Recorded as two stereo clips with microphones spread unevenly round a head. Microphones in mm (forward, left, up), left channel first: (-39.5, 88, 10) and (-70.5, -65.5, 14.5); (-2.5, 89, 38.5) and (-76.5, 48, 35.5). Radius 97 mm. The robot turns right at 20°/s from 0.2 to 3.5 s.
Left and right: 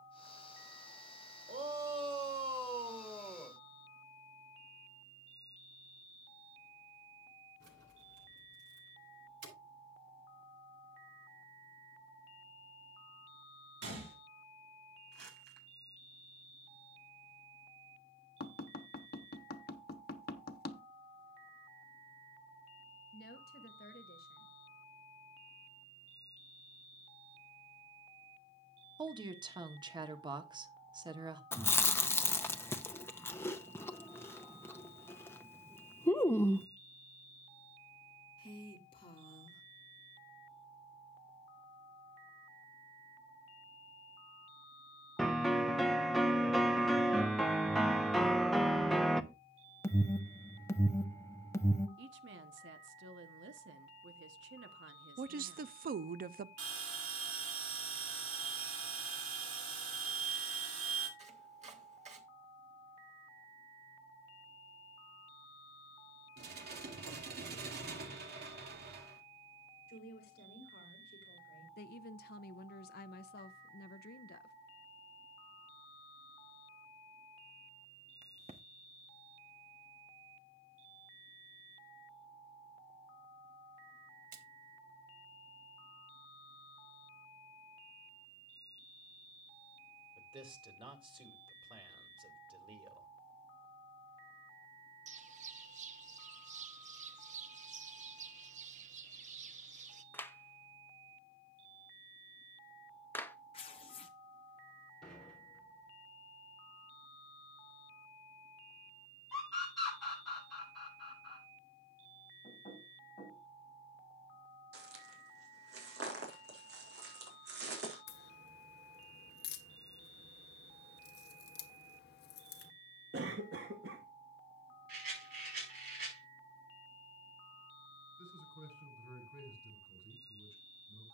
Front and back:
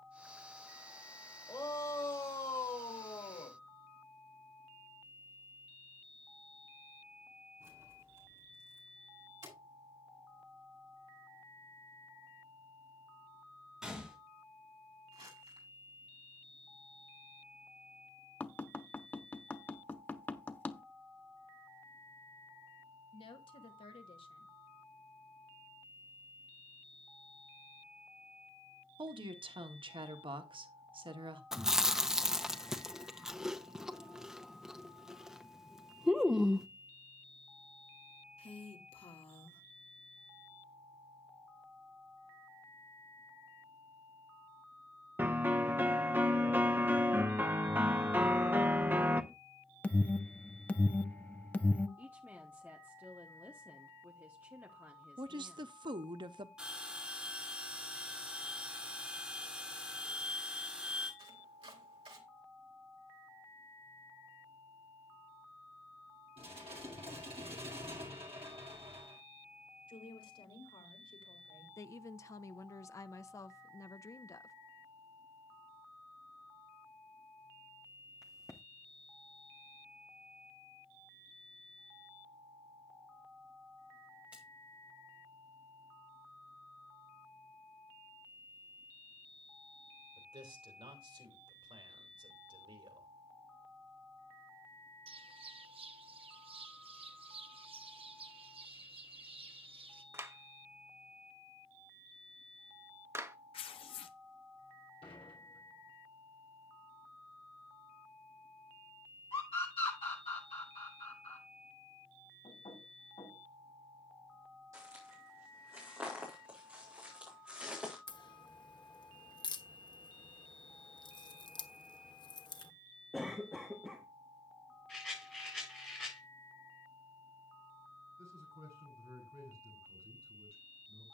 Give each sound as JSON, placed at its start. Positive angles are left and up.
{"t": 1.5, "sound": "a shout", "azimuth_deg": -45, "distance_m": 1.8}
{"t": 7.6, "sound": "keys jangling", "azimuth_deg": -85, "distance_m": 7.5}
{"t": 13.8, "sound": "a gunshot", "azimuth_deg": -65, "distance_m": 4.5}
{"t": 15.1, "sound": "crumpling", "azimuth_deg": -110, "distance_m": 6.5}
{"t": 18.4, "sound": "tapping", "azimuth_deg": 95, "distance_m": 1.2}
{"t": 23.1, "sound": "a woman speaking", "azimuth_deg": 35, "distance_m": 1.1}
{"t": 29.0, "sound": "a woman speaking", "azimuth_deg": -165, "distance_m": 1.2}
{"t": 31.5, "sound": "chewing", "azimuth_deg": 130, "distance_m": 0.7}
{"t": 38.4, "sound": "a woman speaking", "azimuth_deg": 10, "distance_m": 2.0}
{"t": 45.2, "sound": "a piano", "azimuth_deg": 170, "distance_m": 0.8}
{"t": 49.8, "sound": "an alarm", "azimuth_deg": 60, "distance_m": 0.8}
{"t": 52.0, "sound": "a woman speaking", "azimuth_deg": -75, "distance_m": 1.0}
{"t": 55.2, "sound": "a woman speaking", "azimuth_deg": -130, "distance_m": 0.5}
{"t": 56.6, "sound": "a bell", "azimuth_deg": -65, "distance_m": 3.5}
{"t": 61.2, "sound": "chopping", "azimuth_deg": -145, "distance_m": 2.5}
{"t": 66.4, "sound": "dishes clattering", "azimuth_deg": -110, "distance_m": 2.5}
{"t": 69.9, "sound": "a woman speaking", "azimuth_deg": 35, "distance_m": 5.0}
{"t": 71.8, "sound": "a woman speaking", "azimuth_deg": 75, "distance_m": 0.5}
{"t": 78.2, "sound": "a crack", "azimuth_deg": -40, "distance_m": 0.9}
{"t": 84.3, "sound": "a splash", "azimuth_deg": -70, "distance_m": 1.3}
{"t": 90.2, "sound": "a man speaking", "azimuth_deg": -160, "distance_m": 2.5}
{"t": 95.1, "sound": "a bird", "azimuth_deg": -145, "distance_m": 0.8}
{"t": 100.1, "sound": "a clap", "azimuth_deg": 155, "distance_m": 0.9}
{"t": 103.5, "sound": "tearing paper", "azimuth_deg": 15, "distance_m": 0.7}
{"t": 105.0, "sound": "dishes clattering", "azimuth_deg": -10, "distance_m": 3.5}
{"t": 109.3, "sound": "a scream", "azimuth_deg": -10, "distance_m": 8.0}
{"t": 112.4, "sound": "knocking", "azimuth_deg": 15, "distance_m": 6.5}
{"t": 114.7, "sound": "footsteps", "azimuth_deg": -75, "distance_m": 3.5}
{"t": 118.1, "sound": "a crack", "azimuth_deg": 55, "distance_m": 1.2}
{"t": 123.1, "sound": "a cough", "azimuth_deg": -60, "distance_m": 1.0}
{"t": 124.9, "sound": "a rattle", "azimuth_deg": -55, "distance_m": 5.5}
{"t": 128.2, "sound": "a man speaking", "azimuth_deg": -90, "distance_m": 8.5}